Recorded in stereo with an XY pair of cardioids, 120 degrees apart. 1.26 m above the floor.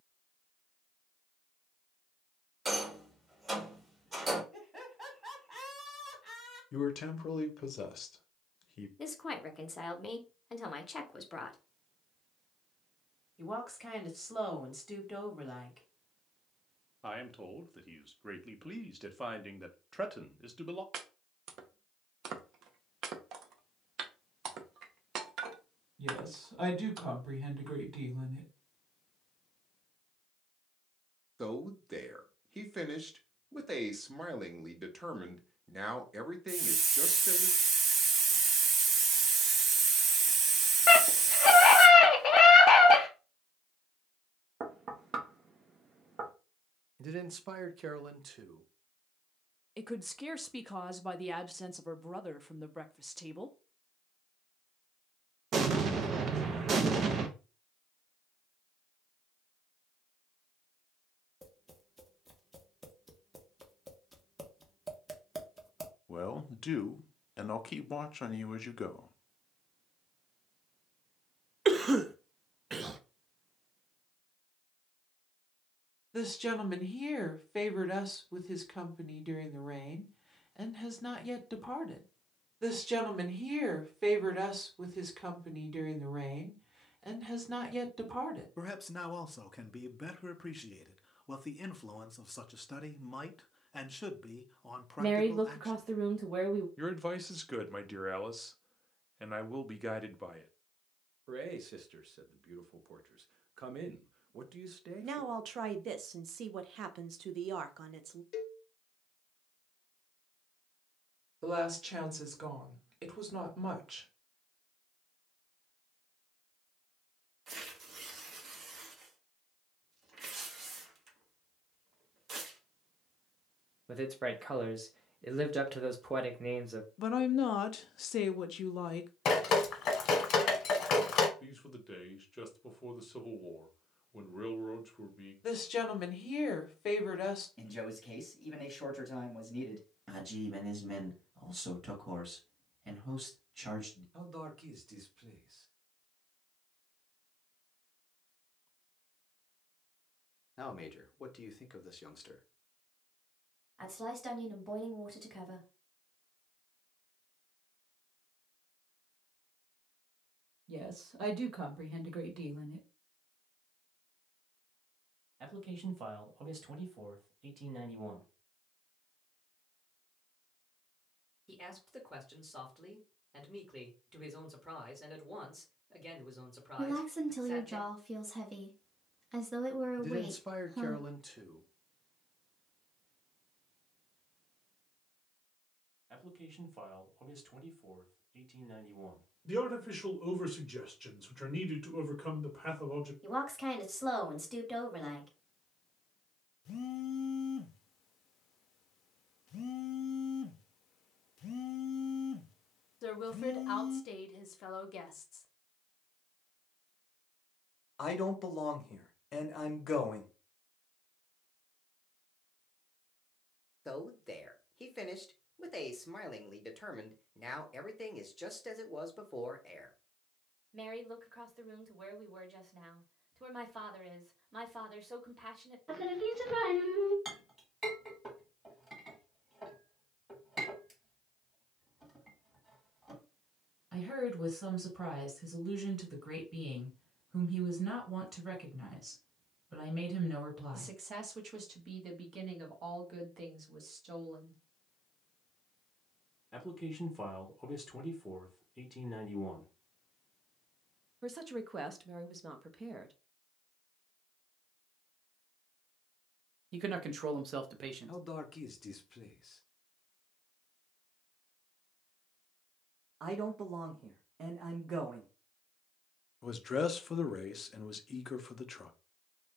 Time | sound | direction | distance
2.6 | a rattle | 25° right | 1.2 m
4.5 | laughter | 15° right | 1.3 m
6.7 | a man speaking | 55° left | 0.8 m
9.0 | a woman speaking | 20° left | 0.8 m
13.4 | a woman speaking | 15° right | 1.2 m
17.0 | a man speaking | 10° right | 0.7 m
20.9 | chopping | 65° right | 0.5 m
26.0 | a woman speaking | 30° right | 1.4 m
31.4 | a man speaking | 15° right | 0.8 m
36.5 | a hiss | 65° right | 0.7 m
40.9 | a scream | 55° left | 0.6 m
44.6 | knocking | 55° right | 0.7 m
47.0 | a man speaking | 50° right | 0.5 m
49.8 | a woman speaking | 5° right | 0.5 m
55.5 | an explosion | 55° right | 0.6 m
61.4 | tapping | 10° right | 0.8 m
66.1 | a man speaking | 40° left | 0.5 m
71.7 | a cough | 30° right | 0.6 m
76.1 | a woman speaking | straight ahead | 0.8 m
82.6 | a woman speaking | 25° right | 1.2 m
88.6 | a man speaking | 10° left | 0.6 m
95.0 | a woman speaking | 40° right | 0.6 m
96.8 | a man speaking | 5° right | 0.5 m
101.3 | a man speaking | 60° right | 0.6 m
105.0 | a woman speaking | 65° right | 0.5 m
108.3 | a cowbell | 55° left | 0.5 m
111.4 | a woman speaking | 35° right | 1.2 m
117.5 | tearing paper | 45° right | 1.0 m
123.9 | a man speaking | 30° right | 0.5 m
127.0 | a woman speaking | 65° left | 0.5 m
129.2 | dripping | 65° left | 1.0 m
131.4 | a man speaking | 10° left | 0.9 m
135.4 | a woman speaking | 55° left | 0.9 m
137.6 | a man speaking | 5° left | 1.1 m
140.1 | a man speaking | 20° right | 1.5 m
144.1 | a man speaking | 40° right | 1.2 m
150.6 | a man speaking | 30° left | 0.7 m
153.8 | a woman speaking | 20° right | 1.4 m
160.7 | a woman speaking | 60° right | 1.1 m
165.4 | a man speaking | 55° right | 1.3 m
171.5 | a man speaking | 15° right | 1.1 m
176.8 | a woman speaking | 30° right | 0.8 m
180.0 | a man speaking | 10° right | 0.7 m
186.1 | a man speaking | 35° right | 1.3 m
189.4 | a man speaking | 20° right | 1.2 m
193.2 | a woman speaking | 15° right | 1.3 m
196.7 | a phone buzzing | 60° left | 0.5 m
203.0 | a woman speaking | 65° left | 0.7 m
208.0 | a man speaking | 45° left | 0.9 m
213.8 | a man speaking | 10° left | 0.9 m
220.7 | a woman speaking | 40° right | 1.2 m
225.9 | singing | 20° right | 0.8 m
227.2 | a clink | 20° right | 1.5 m
233.9 | a woman speaking | 15° right | 1.5 m
240.7 | a woman speaking | 50° right | 1.2 m
246.5 | a man speaking | 5° left | 0.8 m
251.2 | a woman speaking | 30° right | 0.6 m
256.7 | a man speaking | 55° right | 0.7 m
258.1 | a man speaking | 30° left | 0.7 m
263.2 | a man speaking | 50° right | 0.7 m
266.4 | a man speaking | 35° left | 0.5 m